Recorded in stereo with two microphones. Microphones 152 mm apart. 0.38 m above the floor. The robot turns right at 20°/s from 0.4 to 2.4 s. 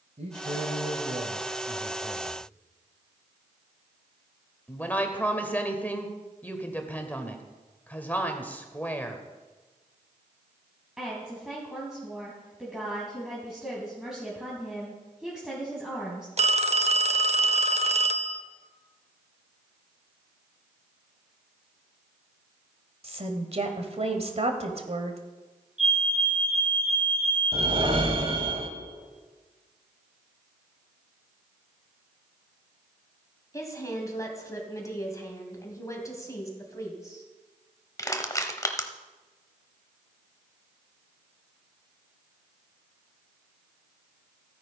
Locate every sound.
0.2 s a man speaking: 80° right, 1.3 m; by 2.4 s 40° right, 1.3 m
4.7 s a woman speaking: 10° left (ahead or behind), 1.5 m
11.0 s a woman speaking: 5° right (ahead or behind), 2.5 m
16.4 s a phone ringing: 45° right (ahead or behind), 0.5 m
23.0 s a woman speaking: 45° right (ahead or behind), 1.7 m
25.8 s a fire alarm: 60° right (ahead or behind), 6.5 m
27.5 s a whoosh: 40° right (ahead or behind), 1.2 m
33.5 s a woman speaking: 20° left (ahead or behind), 3 m
38.0 s crushing: 25° left (ahead or behind), 1.0 m